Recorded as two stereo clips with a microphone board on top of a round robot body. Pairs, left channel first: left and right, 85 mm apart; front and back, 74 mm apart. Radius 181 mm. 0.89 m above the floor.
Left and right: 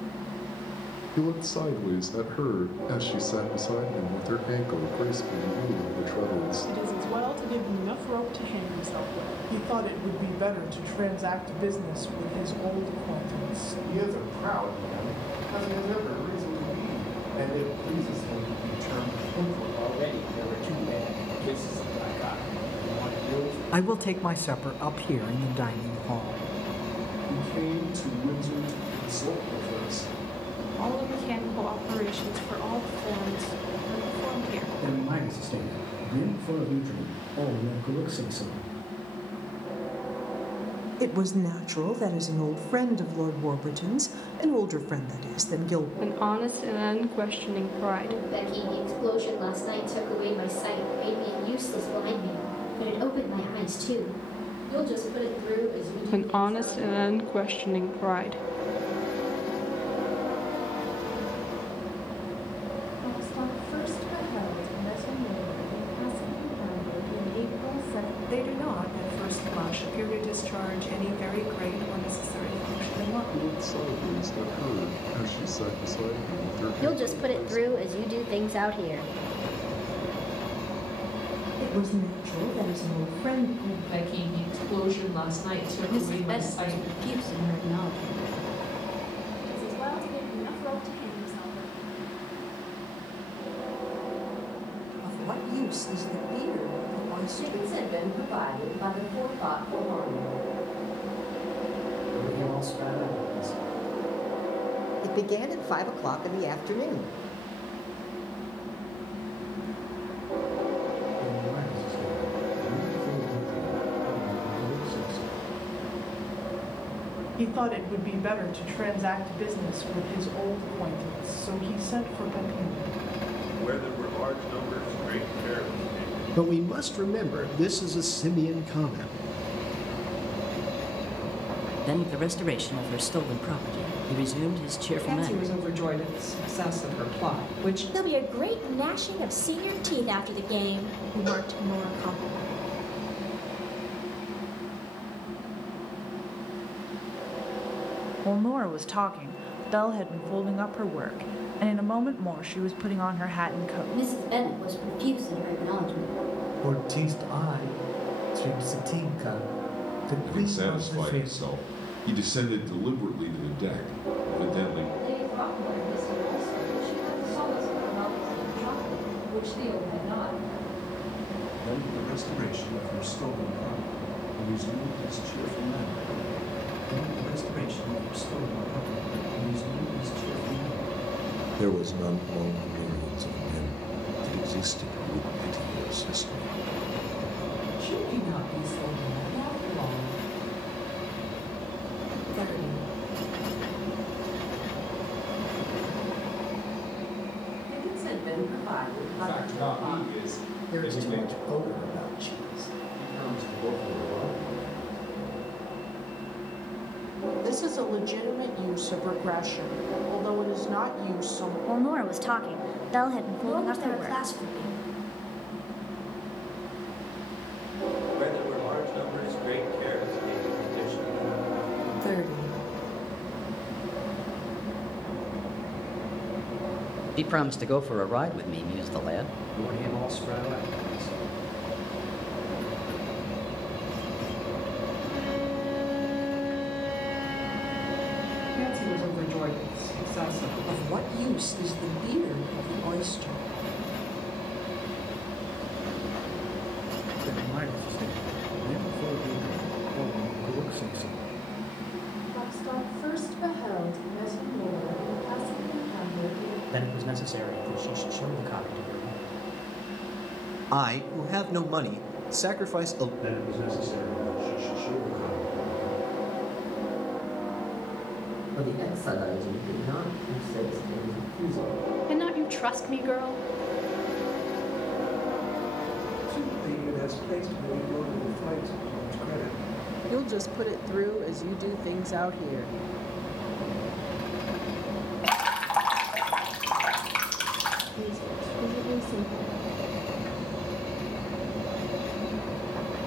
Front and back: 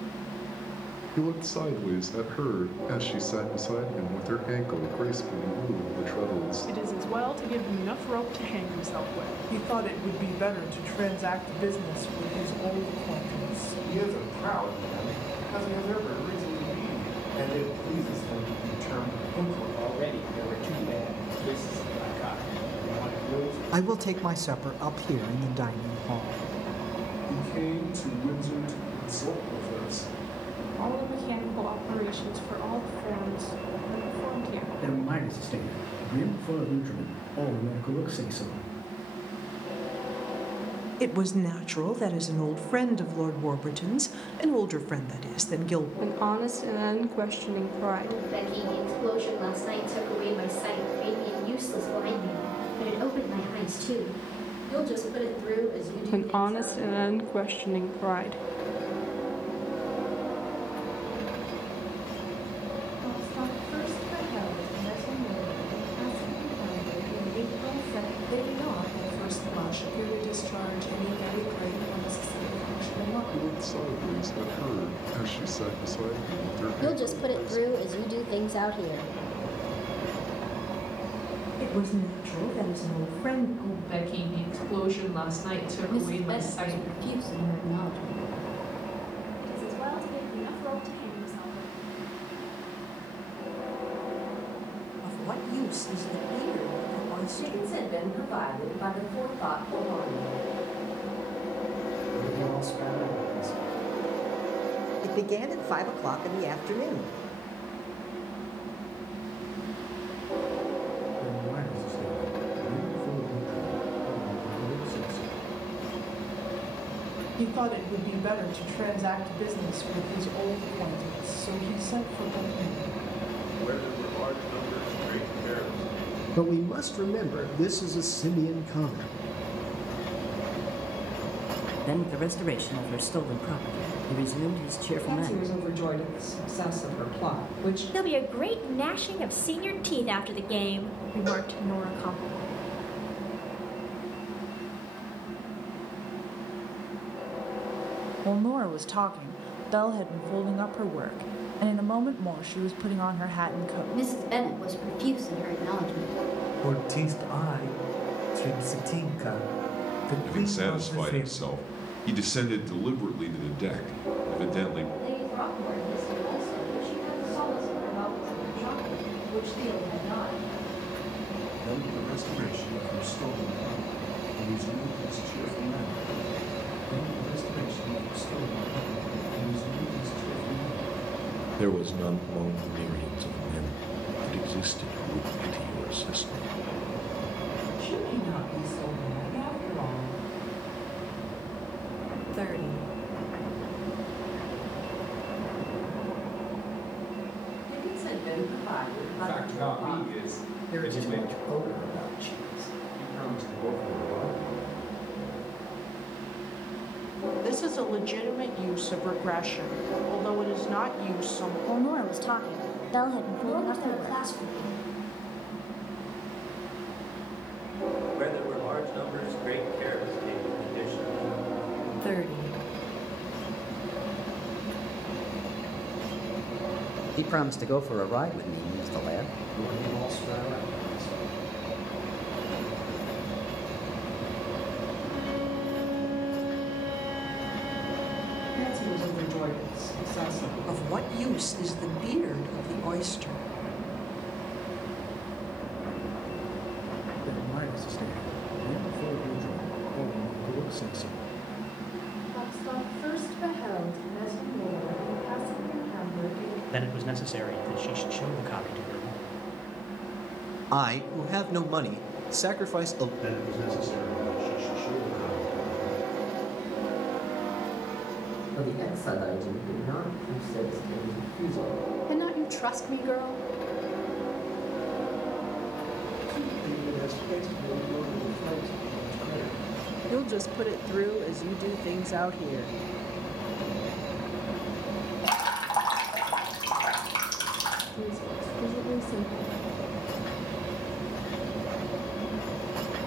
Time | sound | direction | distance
1.2 | a man speaking | 75° left | 1.1 m
6.7 | a woman speaking | 100° right | 0.8 m
9.5 | a woman speaking | 60° right | 1.1 m
13.8 | a man speaking | 55° right | 5 m
19.8 | a man speaking | 70° left | 1.5 m
23.7 | a man speaking | 155° left | 0.6 m
27.3 | a man speaking | 55° right | 2.5 m
30.8 | a woman speaking | 175° right | 1.4 m
34.8 | a man speaking | 70° right | 2.5 m
41.0 | a woman speaking | 80° right | 0.9 m
46.0 | a woman speaking | 155° right | 0.9 m
48.0 | a woman speaking | 110° left | 3 m
54.7 | a woman speaking | 85° right | 5 m
56.1 | a woman speaking | 30° left | 0.6 m
63.0 | a woman speaking | 110° left | 2 m
68.2 | a woman speaking | 20° left | 1.3 m
73.3 | a man speaking | 85° left | 0.9 m
76.8 | a woman speaking | 15° right | 0.8 m
81.6 | a woman speaking | 60° right | 1.5 m
83.6 | a woman speaking | 80° left | 4.5 m
85.9 | a woman speaking | 10° left | 1.4 m
89.4 | a woman speaking | 135° left | 3.5 m
95.0 | a woman speaking | 50° right | 1.8 m
97.4 | a woman speaking | 60° right | 5.5 m
102.1 | a man speaking | 50° right | 3.5 m
105.0 | a man speaking | 130° left | 0.8 m
111.2 | a man speaking | 60° right | 1.0 m
117.4 | a woman speaking | 165° right | 1.4 m
123.6 | a man speaking | 25° left | 1.5 m
126.4 | a man speaking | straight ahead | 0.8 m
131.8 | a man speaking | straight ahead | 1.0 m
135.0 | a woman speaking | straight ahead | 2.5 m
137.9 | a woman speaking | 65° right | 1.1 m
141.3 | a cowbell | 125° left | 0.6 m
148.2 | a woman speaking | 170° right | 0.5 m
153.9 | a woman speaking | 85° right | 1.7 m
156.6 | a man speaking | 55° right | 1.1 m
160.2 | a man speaking | 85° right | 1.1 m
165.0 | a woman speaking | 65° right | 4 m
171.6 | a man speaking | 125° left | 3 m
176.9 | a man speaking | straight ahead | 2.5 m
181.6 | a man speaking | 115° right | 0.9 m
187.8 | a woman speaking | 75° left | 4 m
192.3 | a woman speaking | 100° right | 1.4 m
197.7 | a woman speaking | 45° right | 2.5 m
199.2 | a man speaking | 70° left | 4 m
200.7 | a man speaking | 65° left | 1.6 m
203.0 | a man speaking | 100° right | 5.5 m
207.4 | a woman speaking | 75° right | 1.2 m
211.7 | a woman speaking | 5° right | 0.7 m
213.4 | a woman speaking | straight ahead | 1.8 m
218.1 | a man speaking | 125° right | 2.5 m
222.0 | a woman speaking | 60° left | 1.1 m
227.2 | a man speaking | 15° left | 0.8 m
229.6 | a man speaking | 15° left | 1.2 m
235.1 | a violin | 150° right | 0.6 m
238.6 | a woman speaking | 25° left | 2 m
240.7 | a woman speaking | 95° right | 1.3 m
247.2 | a man speaking | 20° right | 1.0 m
252.3 | a woman speaking | 70° left | 3.5 m
256.7 | a man speaking | 75° right | 1.1 m
260.7 | a man speaking | 140° right | 0.7 m
263.2 | a man speaking | 100° right | 5 m
268.6 | a man speaking | 50° right | 4 m
272.1 | a woman speaking | 20° left | 1.0 m
276.3 | a man speaking | 145° left | 3.5 m
280.1 | a woman speaking | 135° right | 0.5 m
285.2 | dripping | 15° left | 1.4 m
287.9 | a woman speaking | 45° right | 0.7 m